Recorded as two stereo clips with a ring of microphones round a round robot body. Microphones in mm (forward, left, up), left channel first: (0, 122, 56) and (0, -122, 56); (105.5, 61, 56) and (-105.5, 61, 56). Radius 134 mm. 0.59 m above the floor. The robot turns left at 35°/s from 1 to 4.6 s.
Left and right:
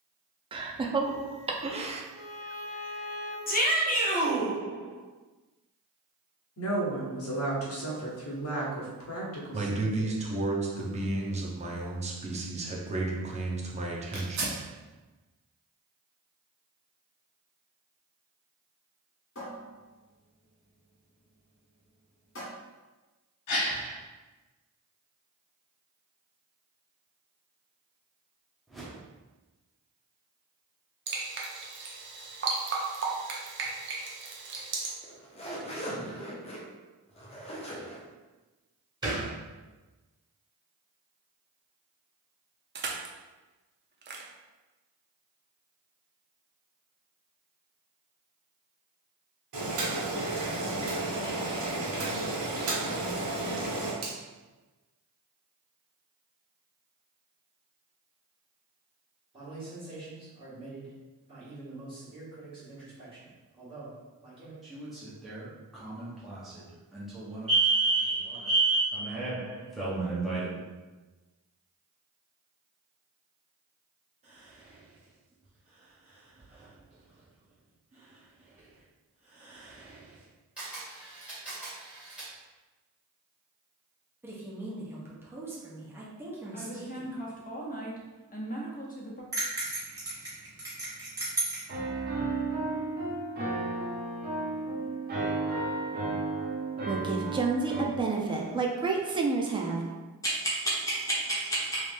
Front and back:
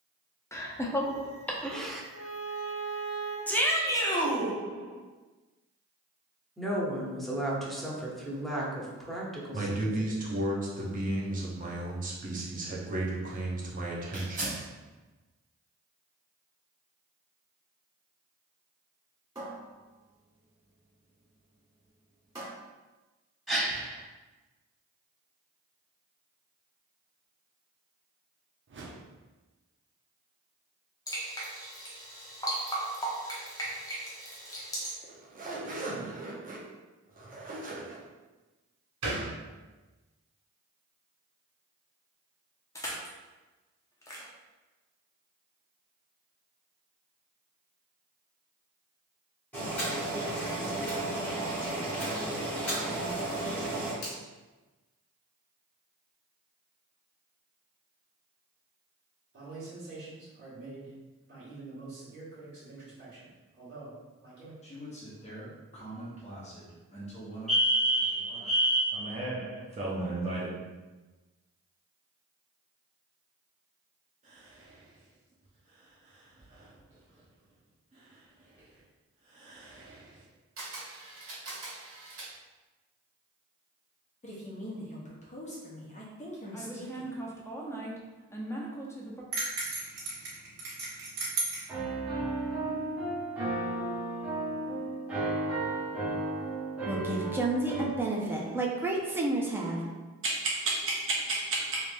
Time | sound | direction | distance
0.5 | laughter | 60° right | 0.6 m
2.1 | a violin | 5° left | 1.7 m
3.5 | a shout | 80° left | 1.1 m
6.6 | a woman speaking | 90° left | 1.1 m
9.5 | a man speaking | 145° right | 0.9 m
14.1 | tearing paper | 120° right | 1.2 m
19.4 | a cupboard door | 110° left | 2.0 m
23.5 | a gasp | 90° left | 1.3 m
28.7 | a whoosh | straight behind | 0.8 m
31.1 | dripping | 70° right | 0.8 m
35.0 | a zipper | 145° left | 0.9 m
39.0 | a thud | 165° right | 2.0 m
42.8 | crushing | 70° right | 0.7 m
49.5 | boiling | 85° right | 1.7 m
54.0 | a finger snap | 40° right | 1.1 m
59.3 | a man speaking | 155° right | 2.0 m
64.6 | a man speaking | straight ahead | 1.2 m
67.5 | a fire alarm | 85° right | 1.8 m
68.9 | a man speaking | straight behind | 0.9 m
74.2 | whispering | 140° right | 1.0 m
80.6 | a camera shutter | 175° right | 1.8 m
84.2 | a woman speaking | 15° right | 1.2 m
86.5 | a woman speaking | 70° left | 1.0 m
89.3 | a bell | 165° right | 1.6 m
91.7 | a piano | 100° right | 1.1 m
96.9 | a woman speaking | 120° right | 0.6 m
100.2 | ticking | 165° left | 1.1 m